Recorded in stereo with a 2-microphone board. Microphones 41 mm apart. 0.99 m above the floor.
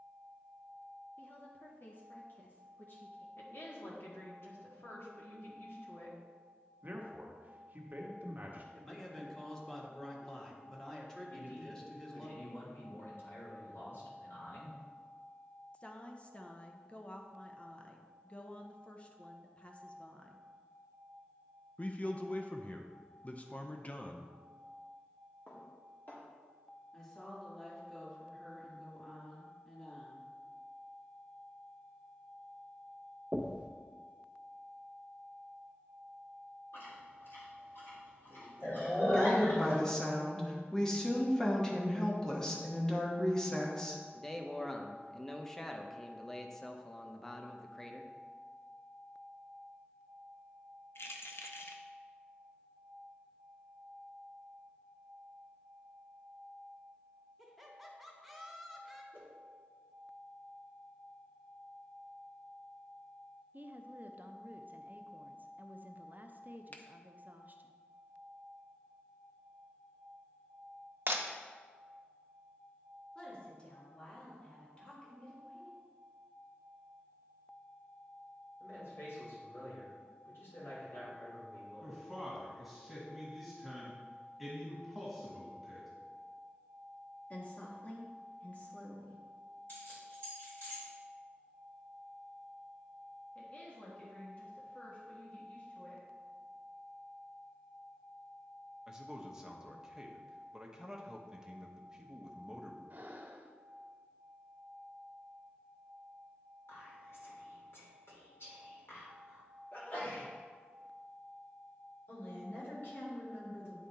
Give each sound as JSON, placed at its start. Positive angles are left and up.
{"t": 1.2, "sound": "a woman speaking", "side_deg": 55, "distance_m": 0.8}
{"t": 3.4, "sound": "a woman speaking", "side_deg": 65, "distance_m": 1.5}
{"t": 6.8, "sound": "a man speaking", "side_deg": -45, "distance_m": 1.0}
{"t": 8.7, "sound": "a man speaking", "side_deg": 15, "distance_m": 1.3}
{"t": 11.3, "sound": "a man speaking", "side_deg": 70, "distance_m": 2.5}
{"t": 15.7, "sound": "a woman speaking", "side_deg": 30, "distance_m": 0.7}
{"t": 21.8, "sound": "a man speaking", "side_deg": 35, "distance_m": 0.5}
{"t": 25.5, "sound": "dishes clattering", "side_deg": 50, "distance_m": 1.6}
{"t": 26.9, "sound": "a woman speaking", "side_deg": 10, "distance_m": 1.9}
{"t": 33.3, "sound": "knocking", "side_deg": -20, "distance_m": 0.6}
{"t": 36.7, "sound": "chewing", "side_deg": 70, "distance_m": 2.0}
{"t": 39.1, "sound": "a woman speaking", "side_deg": 15, "distance_m": 1.3}
{"t": 44.1, "sound": "a man speaking", "side_deg": 10, "distance_m": 0.7}
{"t": 51.0, "sound": "keys jangling", "side_deg": 70, "distance_m": 0.6}
{"t": 57.4, "sound": "laughter", "side_deg": 0, "distance_m": 1.1}
{"t": 59.1, "sound": "a whoosh", "side_deg": 70, "distance_m": 2.0}
{"t": 63.5, "sound": "a woman speaking", "side_deg": -45, "distance_m": 0.5}
{"t": 66.7, "sound": "a finger snap", "side_deg": 45, "distance_m": 0.5}
{"t": 71.1, "sound": "breaking glass", "side_deg": -70, "distance_m": 0.9}
{"t": 73.2, "sound": "a woman speaking", "side_deg": 25, "distance_m": 1.7}
{"t": 78.6, "sound": "a man speaking", "side_deg": 80, "distance_m": 3.0}
{"t": 81.8, "sound": "a man speaking", "side_deg": 0, "distance_m": 1.6}
{"t": 87.3, "sound": "a woman speaking", "side_deg": 35, "distance_m": 1.4}
{"t": 89.7, "sound": "keys jangling", "side_deg": 60, "distance_m": 3.0}
{"t": 93.3, "sound": "a woman speaking", "side_deg": 35, "distance_m": 1.4}
{"t": 98.9, "sound": "a man speaking", "side_deg": -15, "distance_m": 0.9}
{"t": 102.9, "sound": "breathing", "side_deg": -50, "distance_m": 0.8}
{"t": 106.7, "sound": "whispering", "side_deg": 85, "distance_m": 3.0}
{"t": 109.7, "sound": "a sneeze", "side_deg": 50, "distance_m": 3.0}
{"t": 112.1, "sound": "a woman speaking", "side_deg": 65, "distance_m": 2.5}